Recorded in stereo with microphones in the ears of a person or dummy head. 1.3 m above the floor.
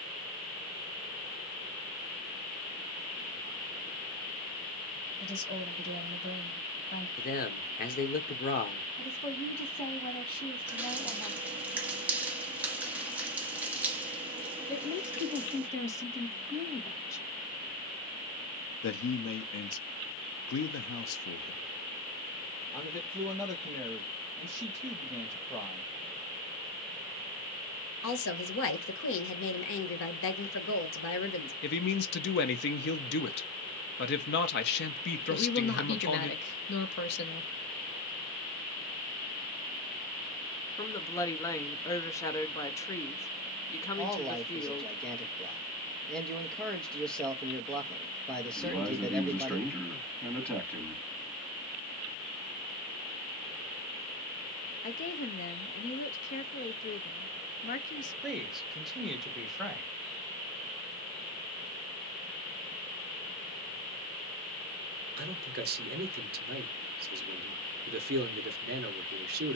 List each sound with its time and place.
5.2 s a woman speaking: 50° left (ahead or behind), 2.5 m
7.2 s a man speaking: 40° left (ahead or behind), 0.9 m
9.0 s a woman speaking: 30° left (ahead or behind), 1.0 m
10.7 s dripping: 10° right (ahead or behind), 1.2 m
14.7 s a woman speaking: 15° left (ahead or behind), 1.9 m
18.8 s a man speaking: 75° left (ahead or behind), 0.6 m
22.7 s a man speaking: 10° left (ahead or behind), 1.1 m
28.0 s a woman speaking: 65° left (ahead or behind), 1.4 m
31.6 s a man speaking: 55° left (ahead or behind), 1.0 m
35.3 s a woman speaking: 55° left (ahead or behind), 1.1 m
40.8 s a woman speaking: 15° left (ahead or behind), 0.6 m
44.0 s a man speaking: 5° left (ahead or behind), 1.2 m
48.6 s a man speaking: 5° left (ahead or behind), 2.5 m
54.8 s a woman speaking: 40° left (ahead or behind), 0.5 m
58.2 s a man speaking: 5° right (ahead or behind), 1.7 m
65.2 s a man speaking: 55° right (ahead or behind), 1.0 m